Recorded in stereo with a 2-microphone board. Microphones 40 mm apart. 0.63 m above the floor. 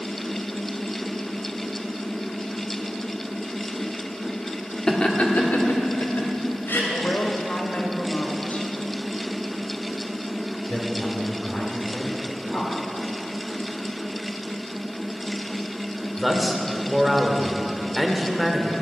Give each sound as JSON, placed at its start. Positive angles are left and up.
{"t": 4.9, "sound": "laughter", "side_deg": 15, "distance_m": 1.6}
{"t": 6.9, "sound": "a woman speaking", "side_deg": 35, "distance_m": 1.9}
{"t": 10.7, "sound": "a man speaking", "side_deg": 35, "distance_m": 2.0}
{"t": 16.2, "sound": "a man speaking", "side_deg": -5, "distance_m": 1.8}